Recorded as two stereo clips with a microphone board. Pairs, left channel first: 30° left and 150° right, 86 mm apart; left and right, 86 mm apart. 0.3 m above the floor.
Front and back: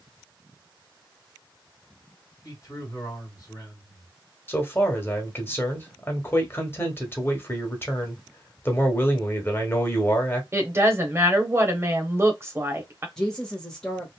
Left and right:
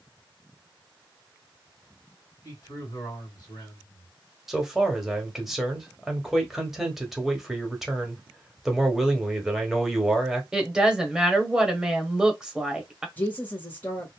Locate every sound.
2.4 s a man speaking: 55° left, 2.0 m
4.5 s a man speaking: 5° right, 1.1 m
10.5 s a woman speaking: 165° right, 1.0 m
13.2 s a woman speaking: 105° left, 1.1 m